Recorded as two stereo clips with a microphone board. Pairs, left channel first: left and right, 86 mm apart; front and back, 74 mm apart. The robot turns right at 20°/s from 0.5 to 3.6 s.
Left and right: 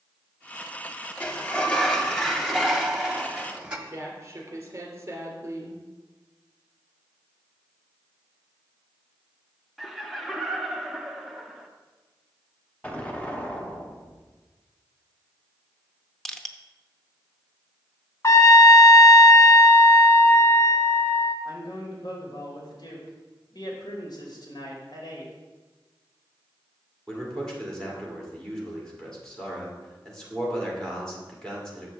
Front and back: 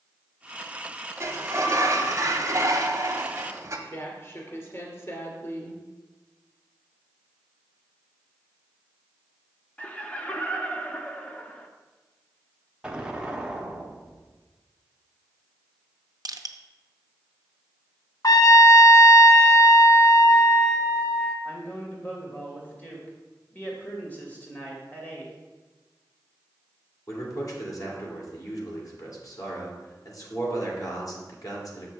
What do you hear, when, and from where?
1.2 s a sliding door: 150° left, 0.8 m; by 3.8 s 160° right, 0.8 m
3.9 s a woman speaking: 40° right, 2 m
9.8 s laughter: straight ahead, 0.7 m
12.8 s an explosion: 125° left, 0.9 m
16.2 s crushing: 175° left, 0.5 m
18.2 s a trumpet: 40° left, 0.6 m
21.4 s a man speaking: 65° left, 1.9 m
27.1 s a man speaking: 10° left, 2 m